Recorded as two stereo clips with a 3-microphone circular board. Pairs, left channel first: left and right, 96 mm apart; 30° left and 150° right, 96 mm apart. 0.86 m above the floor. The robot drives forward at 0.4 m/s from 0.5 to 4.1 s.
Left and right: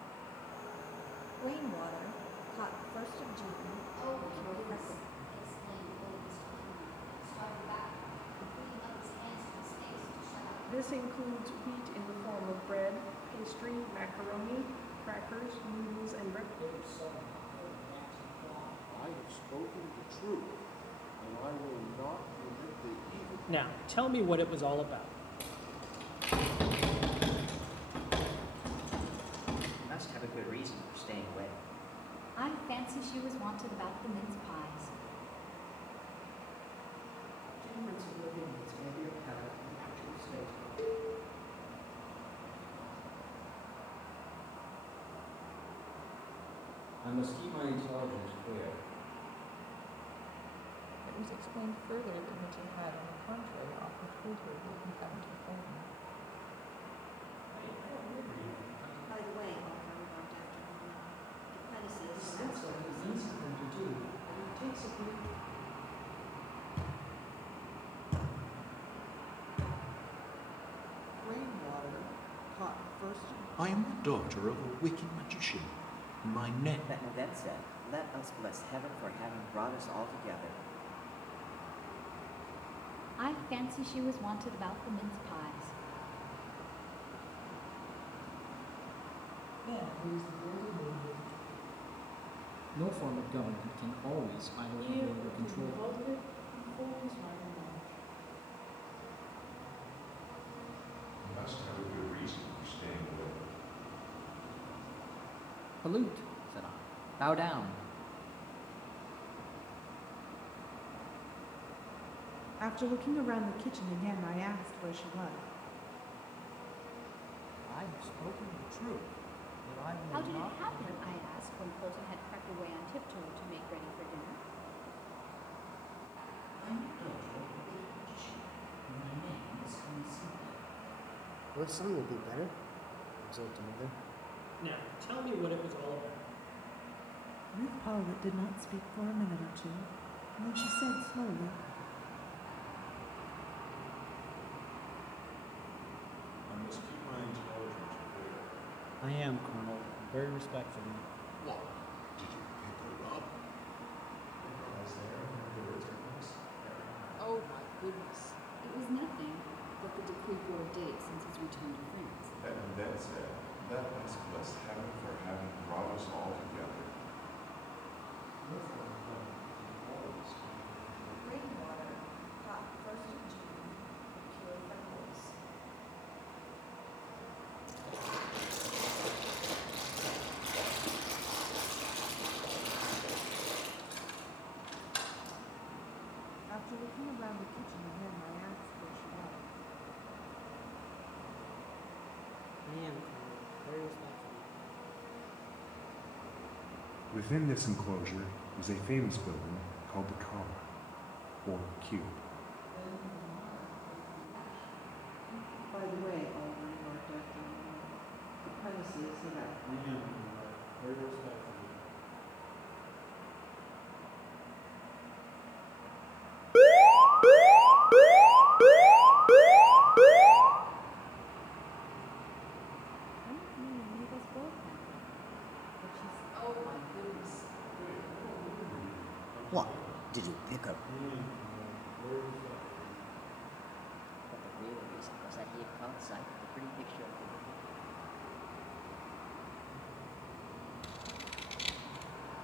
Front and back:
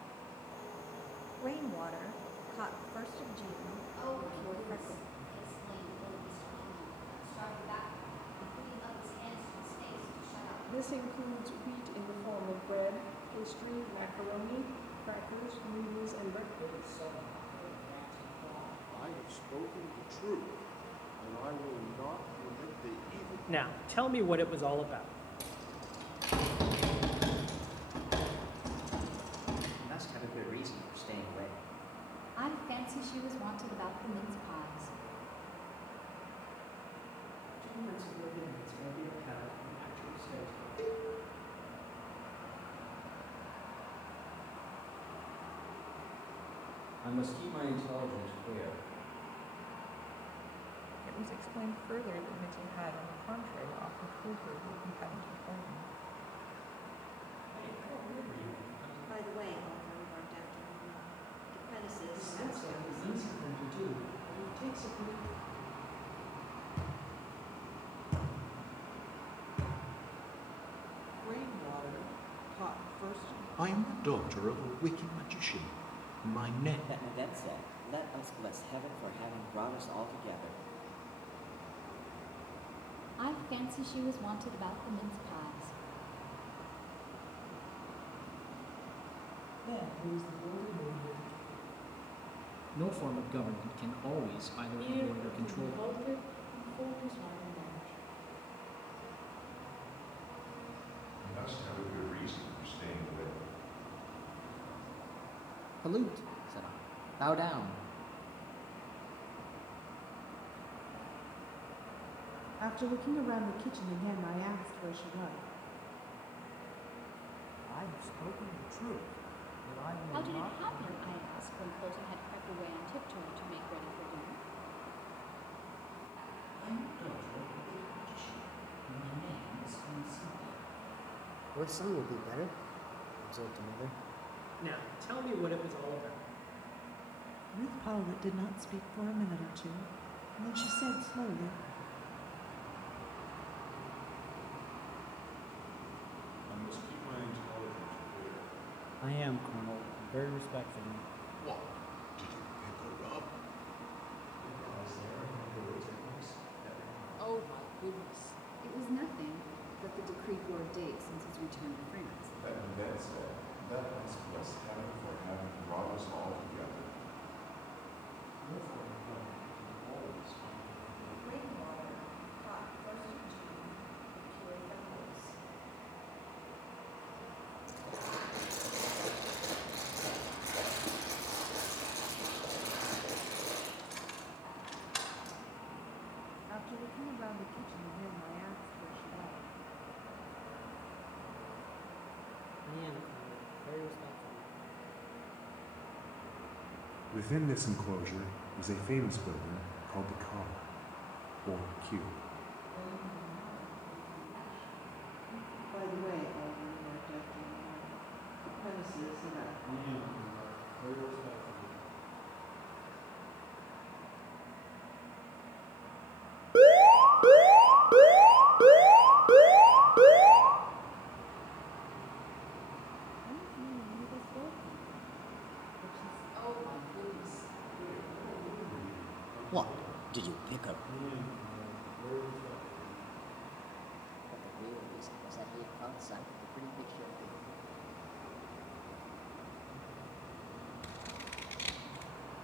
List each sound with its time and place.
1.4 s a woman speaking: 90° left, 0.9 m; by 5.0 s 145° left, 1.4 m
4.0 s a woman speaking: 100° left, 6.5 m
10.7 s a woman speaking: 165° right, 1.5 m
16.6 s a man speaking: 105° right, 5.5 m
18.9 s a man speaking: 120° left, 1.5 m
23.5 s a woman speaking: 95° left, 0.6 m
25.4 s a rattle: 160° left, 2.5 m
29.8 s a man speaking: 155° left, 2 m
32.4 s a woman speaking: 155° left, 1.9 m
37.6 s a man speaking: 160° right, 6.5 m
40.8 s a cowbell: 90° left, 2 m
47.0 s a man speaking: 115° right, 1.9 m
51.0 s a woman speaking: 90° right, 0.8 m
57.5 s a man speaking: 135° right, 6.5 m
59.1 s a woman speaking: 130° left, 2.5 m
62.1 s a woman speaking: 120° right, 3 m
65.2 s a thud: 110° right, 5 m
71.2 s a woman speaking: 130° right, 1.2 m
73.6 s a man speaking: 160° left, 0.9 m
76.9 s a man speaking: 150° right, 1.3 m
83.2 s a woman speaking: 170° right, 1.2 m
89.6 s a woman speaking: 70° left, 4.5 m
92.8 s a man speaking: 80° right, 1.2 m
94.8 s a woman speaking: 135° right, 3 m
101.2 s a man speaking: 105° left, 6 m
105.8 s a man speaking: 160° right, 0.7 m
112.6 s a woman speaking: 175° right, 0.9 m
117.7 s a man speaking: 30° left, 1.0 m
120.1 s a woman speaking: 160° right, 1.2 m
126.6 s a man speaking: 130° right, 5 m
131.6 s a man speaking: 110° right, 0.8 m
134.6 s a woman speaking: 100° right, 2 m
137.5 s a woman speaking: 135° left, 0.6 m
140.5 s a squeak: 90° left, 1.2 m
146.5 s a man speaking: 140° left, 3 m
149.0 s a man speaking: 15° right, 0.6 m
151.4 s a man speaking: 110° left, 1.6 m
154.4 s a man speaking: 135° left, 3 m
157.2 s a woman speaking: 55° left, 0.6 m
158.6 s a woman speaking: 95° right, 1.9 m
162.4 s a man speaking: 175° left, 4 m
168.4 s a man speaking: 125° right, 5.5 m
171.2 s a woman speaking: 140° left, 4.5 m
177.7 s crumpling: 105° right, 5.5 m
183.8 s keys jangling: 115° left, 2 m
186.5 s a woman speaking: 145° left, 0.7 m
192.7 s a man speaking: 80° left, 0.8 m
197.1 s a man speaking: 160° left, 0.8 m
202.7 s a woman speaking: 115° left, 5 m
205.7 s a woman speaking: 130° left, 1.7 m
209.6 s a man speaking: 160° right, 6 m
216.6 s an alarm: straight behind, 0.6 m
223.2 s a woman speaking: 175° right, 0.7 m
226.3 s a woman speaking: 175° left, 5 m
227.8 s a man speaking: 165° right, 3 m
229.5 s a man speaking: 140° right, 0.6 m
230.8 s a man speaking: 130° right, 3 m
234.3 s a man speaking: 165° right, 0.9 m
240.8 s scissors: 95° left, 0.8 m